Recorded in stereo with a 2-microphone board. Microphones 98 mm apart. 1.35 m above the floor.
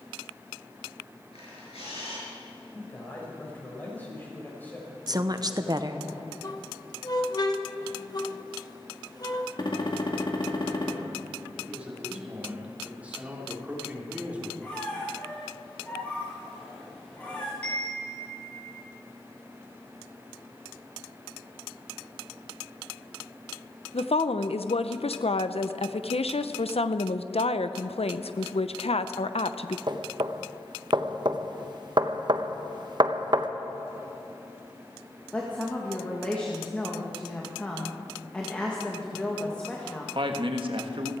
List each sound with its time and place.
1.3 s a camera shutter: 80° left, 6.5 m
2.7 s a man speaking: 20° left (ahead or behind), 6 m
5.1 s a woman speaking: 40° right (ahead or behind), 0.9 m
6.4 s a squeak: 45° left (ahead or behind), 1.1 m
9.6 s a gunshot: 50° left (ahead or behind), 2 m
11.6 s a man speaking: 15° right (ahead or behind), 3.5 m
14.6 s a squeak: 15° left (ahead or behind), 4 m
17.6 s a chime: 15° left (ahead or behind), 4.5 m
23.9 s a woman speaking: 85° left, 0.7 m
29.9 s knocking: 50° right (ahead or behind), 0.7 m
35.3 s a woman speaking: 10° left (ahead or behind), 1.9 m
40.1 s a man speaking: 60° right (ahead or behind), 1.4 m